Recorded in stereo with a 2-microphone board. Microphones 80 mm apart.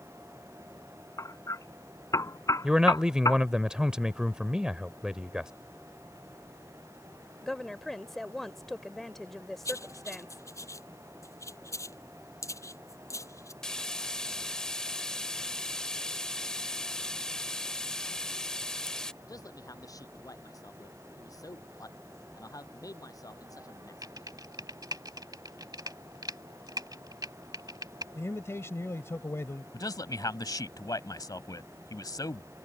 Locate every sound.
1.2 s hammering: 45° left (ahead or behind)
2.6 s a man speaking: 10° right (ahead or behind)
7.4 s a woman speaking: 5° left (ahead or behind)
9.7 s writing: 40° left (ahead or behind)
13.6 s frying: 10° left (ahead or behind)
19.2 s a man speaking: 50° left (ahead or behind)
24.0 s typing on a keyboard: 55° right (ahead or behind)
28.1 s a man speaking: 35° left (ahead or behind)
29.7 s a man speaking: 55° left (ahead or behind)